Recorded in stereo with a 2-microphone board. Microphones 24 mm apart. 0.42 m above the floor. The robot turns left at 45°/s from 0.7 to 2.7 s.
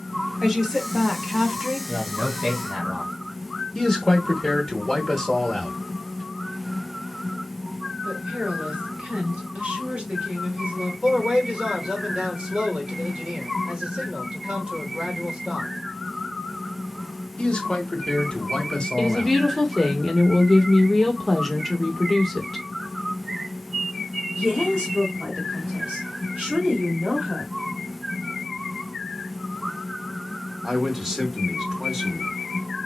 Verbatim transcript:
As you sit back, half-drink... He has no faith in that rock. He is quite prepared to wipe us all out. But Perilous, Kent, assures the king of his love... Fuller waved his arms up and down slowly to the engineer as a signal to come to a gradual stop. He is quite prepared to wipe us all out. It is a beautiful thing, and it will give me real pleasure to reproduce it. Yes, replied the Countess. Surely you know her. I went to symphonies twice a week.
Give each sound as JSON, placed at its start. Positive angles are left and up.
{"t": 0.4, "sound": "a woman speaking", "azimuth_deg": -20, "distance_m": 0.9}
{"t": 1.9, "sound": "a man speaking", "azimuth_deg": -120, "distance_m": 1.3}
{"t": 3.8, "sound": "a man speaking", "side_deg": 15, "distance_m": 0.9}
{"t": 8.0, "sound": "a woman speaking", "side_deg": -55, "distance_m": 1.9}
{"t": 11.0, "sound": "a man speaking", "side_deg": -40, "distance_m": 1.1}
{"t": 17.4, "sound": "a man speaking", "side_deg": 45, "distance_m": 1.0}
{"t": 19.0, "sound": "a woman speaking", "side_deg": 10, "distance_m": 0.9}
{"t": 24.4, "sound": "a woman speaking", "side_deg": -50, "distance_m": 1.9}
{"t": 30.6, "sound": "a man speaking", "side_deg": -20, "distance_m": 1.0}